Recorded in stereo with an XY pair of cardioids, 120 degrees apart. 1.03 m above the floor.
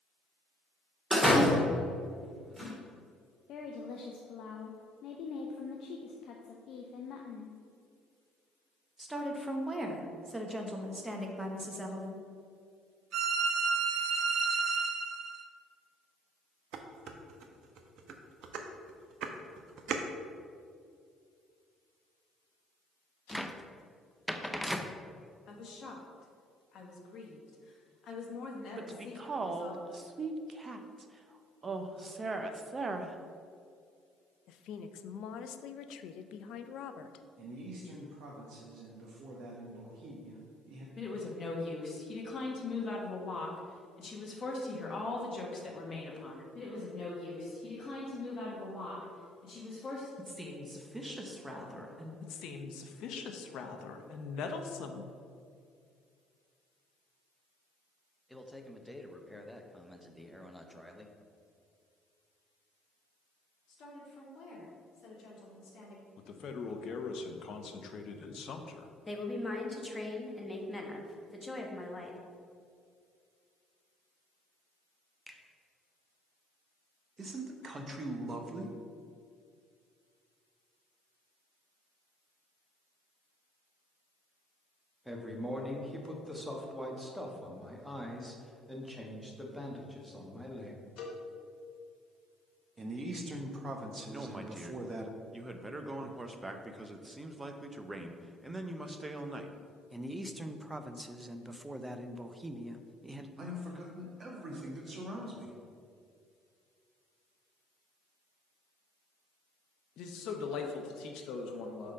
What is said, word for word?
Very delicious pilau, maybe made from the cheapest cuts of beef and mutton. Started from where? Said a gentleman standing by Missus Evelyn. I was shocked. I was grieved. I was more than ever. But to be called a sweet cat. Oh, Sarah, Sarah. The phoenix modestly retreated behind Robert. In the eastern provinces and before that in Bohemia, he had... But it was of no use. He declined to move out of a walk, and she was forced to hear all the jokes that were made upon her. But it was of no use. He declined to move out of a walk, and she was forced... It seems vicious, rather, and it seems vicious, rather, and meddlesome. It'll take him a day to repair that, commented the aeronaut dryly. Started from where? Said a gentleman standing. With the federal garrison concentrated in Sumter. They will be mine to train and make men of, the joy of my life. Isn't the country lovely? Every morning he put the soft white stuff on my eyes and changed the bandages on my leg. In the eastern provinces, no, my before dear, that... You had better go on horseback because it seems likely to rain, and then you must stay all night. In the eastern provinces and before that in Bohemia, he had... I have forgotten everything that surrounds me. It is so delightful to teach those one loves.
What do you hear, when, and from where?
1.1 s a door slam: 5° right, 1.9 m
3.5 s a woman speaking: 60° left, 0.6 m
9.0 s a woman speaking: 15° right, 1.0 m
13.1 s a violin: 55° right, 0.6 m
16.7 s dishes clattering: 60° right, 0.7 m
23.3 s a cupboard door: 5° left, 0.5 m
25.5 s a woman speaking: 50° left, 1.4 m
28.8 s a woman speaking: 30° right, 0.6 m
34.5 s a woman speaking: 65° left, 0.5 m
37.4 s a man speaking: 70° right, 1.0 m
41.0 s a woman speaking: 35° left, 1.3 m
46.5 s a woman speaking: 30° left, 1.4 m
50.2 s a woman speaking: 15° right, 0.8 m
52.2 s a woman speaking: 65° left, 0.8 m
58.3 s a man speaking: 5° left, 0.7 m
63.7 s a woman speaking: 55° left, 2 m
66.2 s a man speaking: 50° left, 0.8 m
69.1 s a woman speaking: 15° left, 1.1 m
75.3 s a finger snap: 10° right, 0.8 m
77.2 s a man speaking: 35° right, 0.8 m
85.0 s a man speaking: 5° right, 1.2 m
91.0 s a cowbell: 55° left, 1.2 m
92.8 s a man speaking: 35° right, 0.9 m
94.1 s a man speaking: 20° right, 0.6 m
99.9 s a man speaking: 15° right, 0.5 m
103.4 s a man speaking: 40° right, 1.4 m
110.0 s a man speaking: 60° left, 0.7 m